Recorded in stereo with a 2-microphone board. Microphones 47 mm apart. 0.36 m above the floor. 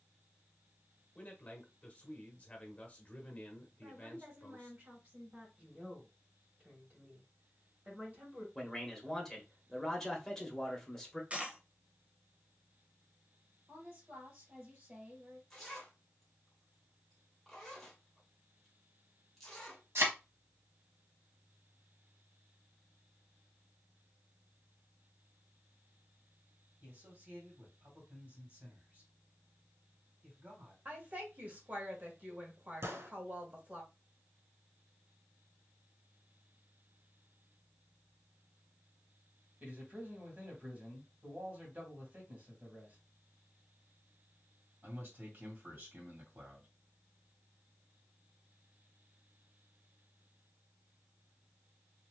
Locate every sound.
1.1 s a man speaking: 35° left (ahead or behind), 1.2 m
3.8 s a woman speaking: 30° right (ahead or behind), 1.9 m
5.6 s a woman speaking: 30° right (ahead or behind), 1.8 m
8.6 s a man speaking: 10° left (ahead or behind), 1.2 m
11.3 s a dropped coin: 30° right (ahead or behind), 1.0 m
13.7 s a woman speaking: 30° right (ahead or behind), 1.9 m
15.5 s a zipper: 5° left (ahead or behind), 1.4 m
19.9 s a thud: 75° right (ahead or behind), 0.9 m
26.8 s a man speaking: 40° right (ahead or behind), 2 m
30.9 s a woman speaking: 40° right (ahead or behind), 1.4 m
32.8 s a gunshot: 70° right (ahead or behind), 0.6 m
39.6 s a man speaking: 40° right (ahead or behind), 2.0 m
44.8 s a man speaking: 50° right (ahead or behind), 2 m